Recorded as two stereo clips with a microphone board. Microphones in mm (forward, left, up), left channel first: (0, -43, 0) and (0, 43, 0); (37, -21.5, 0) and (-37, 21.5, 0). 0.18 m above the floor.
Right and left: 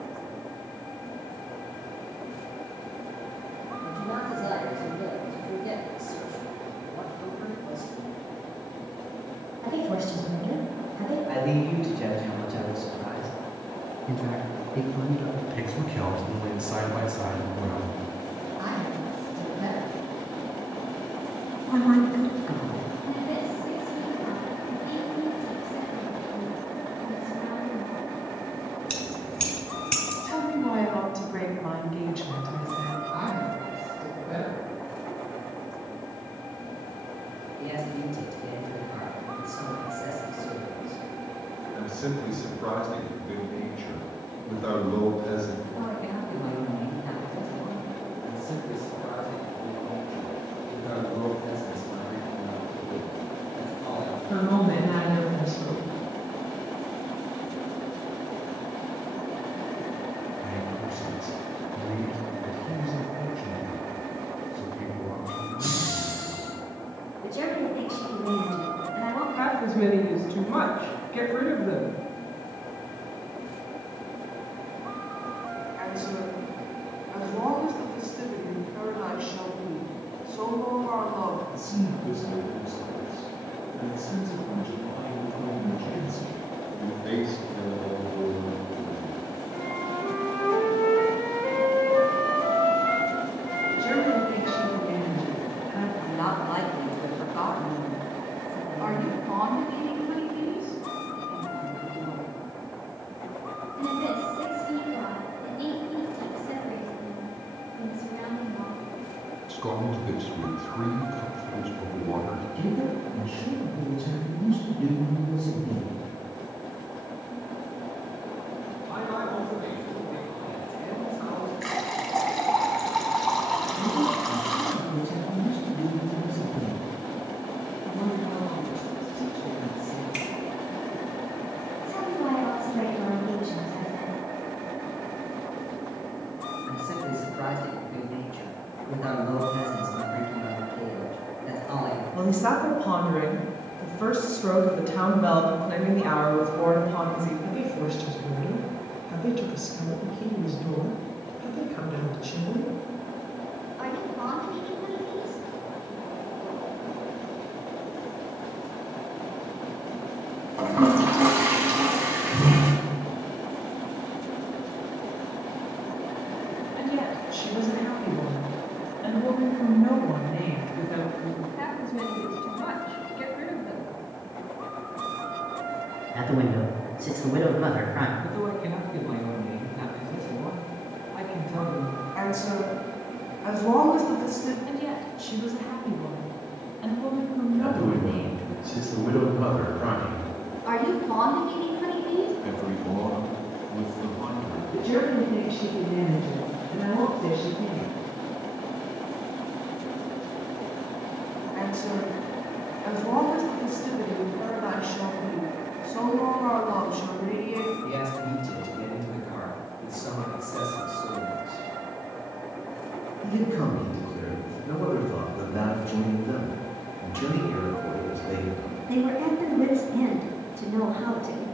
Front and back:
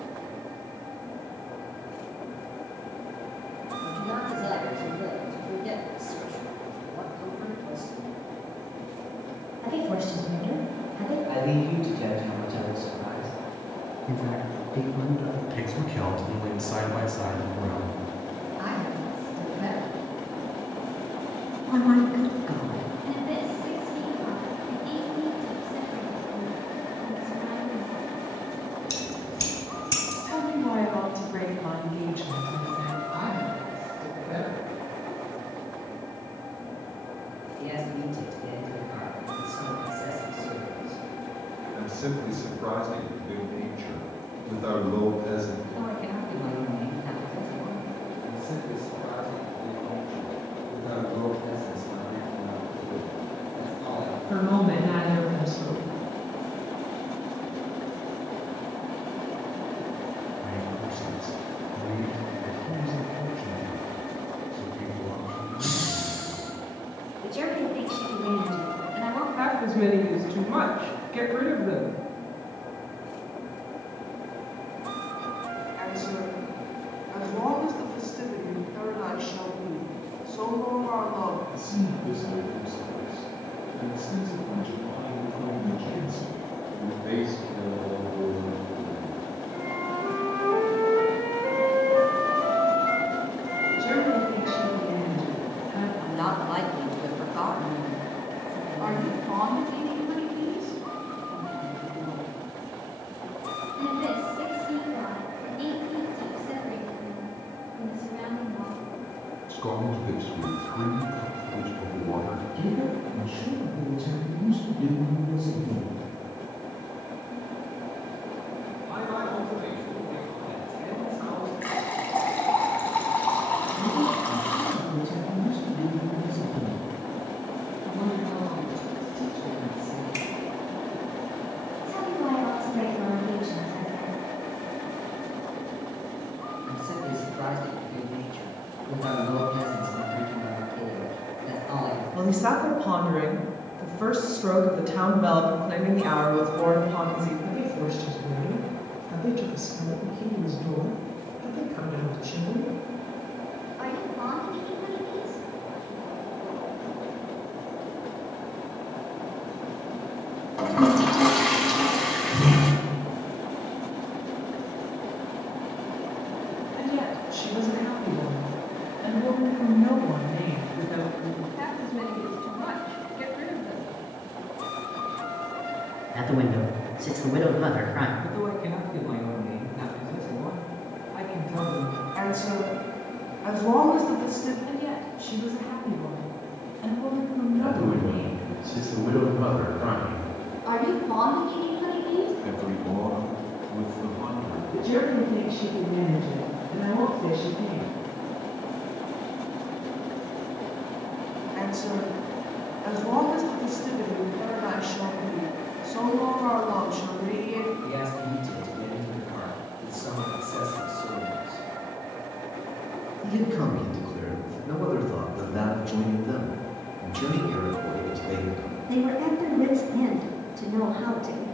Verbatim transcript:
do not desire to live to forget this social. What comfort was there? Have they forced you to surrender? Have they? I leave you to judge how much I was surprised. In fact, they climbed up. Pigs were killed and laid side by side in the ground. I have still better. Why, my good God. An abyss six feet high and eight feet deep separated from the surrounding world. Tell me why I ought to break my engagement, I said. I have still better. He asked me to get into the car with some excessive servants. I'm simply surprised at your good nature with our low peasant. No, I cannot be my own name, not because I want it. I'm simply surprised at your good nature with our low peasants not acting up to it. That's all I want. For a moment, neither of them spoke. Many persons believed that he was a fortune teller, so people watched him closely. The German thinks she can manage it, and I won't. Half as many is too much. Get rid of them. And sir, as long as the festivity in paradise shall be, so long our love. Seeing this witness of this, an extensively July Korean Jansi, who faced the German thinks she can manage it, and I'm not likely to have forgotten them. Are you fond of eating honeybees? An abyss six feet wide and eight feet deep separated him from the surrounding water. Scald this with three cupfuls of water. Jacob and Sherlock Holmes had used to do when he was a baby. My my observation will require ten thousand. Jacob and Sherlock Holmes had used to do when he was a baby. I wonder how long it took to teach me how to say it. Tell me why I ought to break my engagement, I said. I'm simply surprised at your good nature with our low peasants not drinking on the cage. That's all I want. While he sat there pondering, the first stroke of the town bell proclaiming the hour was borne upon his ear. Had they forced her to murder? Had they took a skeleton key to his door? Had they come down the chimney? Are you fond of eating honeybees? And yet, she was a happy woman, and a woman whom no one named without good reason. Half as many is too much. Get rid of them. At the window sits the widowed mother crying. But though I cannot give my own name, not possess one, I can tell them. And sir, as long as the festive. And yet, she was a happy woman, and a woman whom no one named with. Sits the widowed mother crying. Are you fond of eating honeybees? Every autumn with the hunter. The German thinks she can manage it, and I won't say she can't. And sir, as long as the festivity in paradise shall be, so long our love shall radiate. He asked Vijay to get into the car with some excessive servants. He had come, he declared, with no other thought than that of joining them, and turning Iroquois as they had done. They were at their wits' end to know how to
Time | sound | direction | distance
3.8 | a man speaking | 130° right | 3 m
9.6 | a woman speaking | 105° left | 1.6 m
11.3 | a man speaking | 175° left | 3 m
14.1 | a man speaking | 10° right | 1.2 m
15.5 | a man speaking | 40° left | 1.1 m
18.6 | a woman speaking | 105° left | 1.7 m
21.7 | a woman speaking | 80° right | 1.6 m
23.0 | a woman speaking | 125° right | 1.4 m
28.9 | keys jangling | 15° right | 1.2 m
30.2 | a woman speaking | 25° right | 1.3 m
33.1 | a woman speaking | straight behind | 1.4 m
37.6 | a man speaking | 130° left | 2.5 m
41.8 | a man speaking | 165° right | 3 m
45.6 | a man speaking | 90° right | 1.6 m
48.2 | a man speaking | 40° right | 2 m
54.3 | a woman speaking | 120° right | 1.6 m
60.4 | a man speaking | 30° left | 1.2 m
65.6 | laughter | 115° right | 1.9 m
67.2 | a woman speaking | 130° right | 2.0 m
69.3 | a woman speaking | 150° right | 1.5 m
75.8 | a woman speaking | 35° left | 1.1 m
81.5 | a man speaking | 35° right | 3 m
87.0 | a man speaking | 170° right | 2.5 m
89.5 | a flute | 155° right | 2 m
93.7 | a woman speaking | 45° right | 2.5 m
96.0 | a woman speaking | 125° right | 1.1 m
98.8 | a woman speaking | 135° left | 1.3 m
103.8 | a woman speaking | 140° right | 3 m
109.5 | a man speaking | 5° left | 1.1 m
112.5 | a man speaking | 155° right | 1.8 m
118.8 | a man speaking | 150° right | 2.5 m
121.6 | a running tap | 10° right | 0.7 m
123.8 | a man speaking | 65° right | 1.7 m
127.8 | a woman speaking | 105° right | 2.5 m
130.1 | a finger snap | 165° left | 1.2 m
131.8 | a woman speaking | 125° right | 2.5 m
136.7 | a man speaking | 155° left | 1.9 m
142.1 | a woman speaking | 145° right | 1.2 m
147.4 | a woman speaking | 175° right | 1.9 m
153.8 | a woman speaking | 165° left | 1.9 m
160.6 | a toilet flushing | 60° left | 1.1 m
166.8 | a woman speaking | 65° right | 1.9 m
171.6 | a woman speaking | 55° right | 1.0 m
176.1 | a man speaking | 95° left | 1.0 m
178.2 | a man speaking | 20° left | 1.4 m
182.2 | a woman speaking | 75° right | 1.4 m
184.7 | a woman speaking | 5° left | 1.8 m
187.6 | a man speaking | straight behind | 3 m
190.7 | a woman speaking | 25° right | 2.5 m
192.4 | a man speaking | straight behind | 1.1 m
194.7 | a woman speaking | 25° right | 2.5 m
201.6 | a woman speaking | 120° right | 1.1 m
207.8 | a man speaking | 75° right | 3 m
213.2 | a man speaking | 120° right | 2 m
218.9 | a woman speaking | 135° left | 1.4 m